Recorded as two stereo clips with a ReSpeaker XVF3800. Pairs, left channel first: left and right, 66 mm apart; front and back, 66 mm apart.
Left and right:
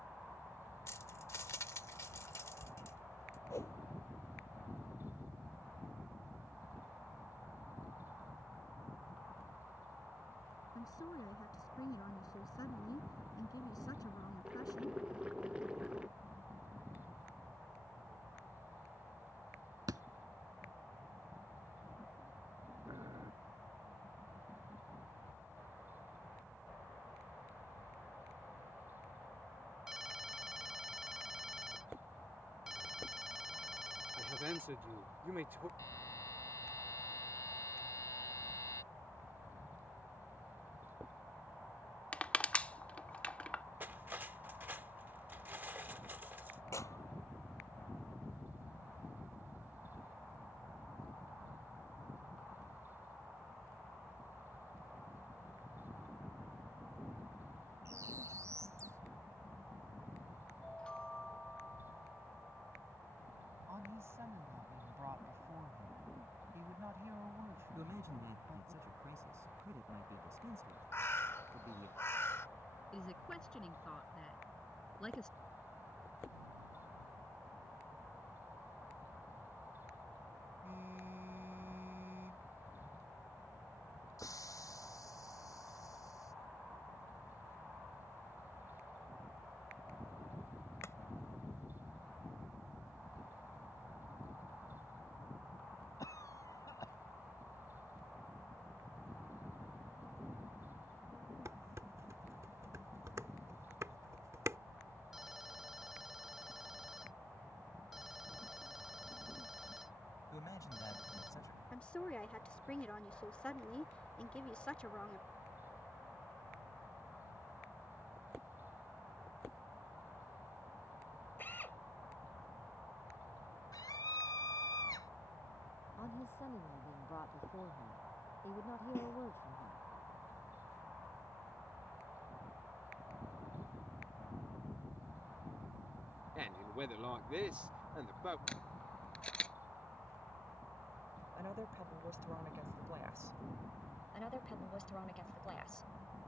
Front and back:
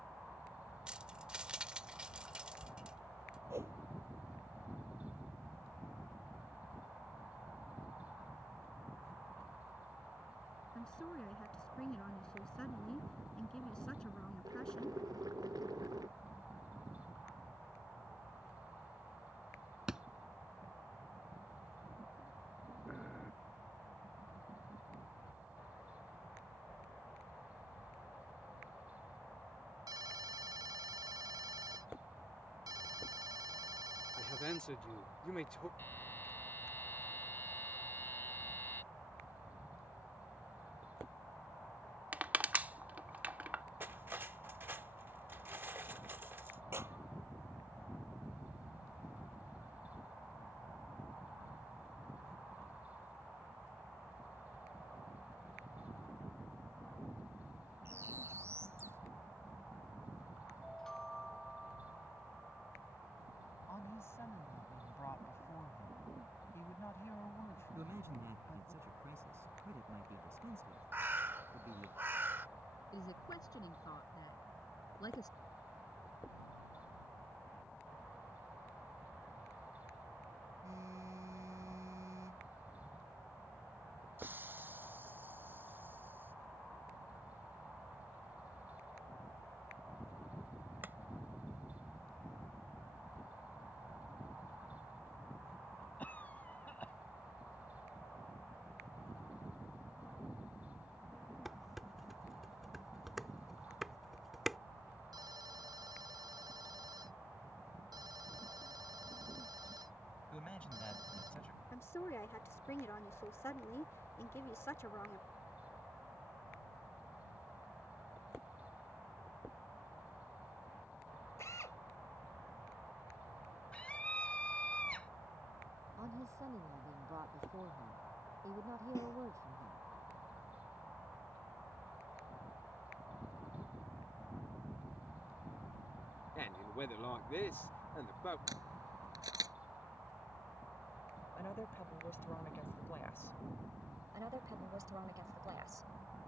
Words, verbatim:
I'm sorry I had to spring it on you so suddenly and give you such a wrong impression. I have answered you. You may talk. On his son-in-law being brought before him, he would not hear a word from him. To imagine that, in such a crisis, credit might be dispensed with, would be the... It is a questioning thought that, like a... To imagine that, in such a... I'm sorry I had to spring it on you so suddenly and give you such a wrong impression. On his son-in-law being brought before him, he would not hear a word from him. And in weather like this, and the boat... Another pebble was thrown against the glass. Another pebble was thrown against the glass.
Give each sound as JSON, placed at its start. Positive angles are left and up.
{"t": 0.9, "sound": "keys jangling", "azimuth_deg": 110}
{"t": 3.5, "sound": "a whoosh", "azimuth_deg": 135}
{"t": 10.8, "sound": "a woman speaking", "azimuth_deg": 80}
{"t": 14.4, "sound": "boiling", "azimuth_deg": -165}
{"t": 19.9, "sound": "a thud", "azimuth_deg": -100}
{"t": 22.9, "sound": "boiling", "azimuth_deg": -85}
{"t": 29.9, "sound": "a ringtone", "azimuth_deg": -170}
{"t": 34.2, "sound": "a man speaking", "azimuth_deg": -65}
{"t": 35.8, "sound": "a buzzer", "azimuth_deg": 55}
{"t": 42.1, "sound": "crushing", "azimuth_deg": 140}
{"t": 43.8, "sound": "cutlery clinking", "azimuth_deg": -135}
{"t": 46.7, "sound": "a clap", "azimuth_deg": 130}
{"t": 57.9, "sound": "a bird", "azimuth_deg": -130}
{"t": 60.6, "sound": "a chime", "azimuth_deg": 65}
{"t": 63.7, "sound": "a woman speaking", "azimuth_deg": -45}
{"t": 67.8, "sound": "a man speaking", "azimuth_deg": -130}
{"t": 70.9, "sound": "a bird", "azimuth_deg": 130}
{"t": 72.9, "sound": "a woman speaking", "azimuth_deg": 10}
{"t": 80.6, "sound": "a phone buzzing", "azimuth_deg": -145}
{"t": 84.2, "sound": "a hiss", "azimuth_deg": 125}
{"t": 90.8, "sound": "chopping", "azimuth_deg": 130}
{"t": 96.0, "sound": "a cough", "azimuth_deg": 65}
{"t": 101.5, "sound": "dishes clattering", "azimuth_deg": -90}
{"t": 105.1, "sound": "a ringtone", "azimuth_deg": -175}
{"t": 110.3, "sound": "a man speaking", "azimuth_deg": 70}
{"t": 111.7, "sound": "a woman speaking", "azimuth_deg": 25}
{"t": 121.4, "sound": "a drill", "azimuth_deg": 35}
{"t": 123.7, "sound": "a scream", "azimuth_deg": 75}
{"t": 126.0, "sound": "a woman speaking", "azimuth_deg": 145}
{"t": 128.9, "sound": "a snare drum", "azimuth_deg": 40}
{"t": 136.3, "sound": "a man speaking", "azimuth_deg": -30}
{"t": 138.5, "sound": "a camera shutter", "azimuth_deg": 165}
{"t": 141.4, "sound": "a woman speaking", "azimuth_deg": -50}
{"t": 144.1, "sound": "a woman speaking", "azimuth_deg": 165}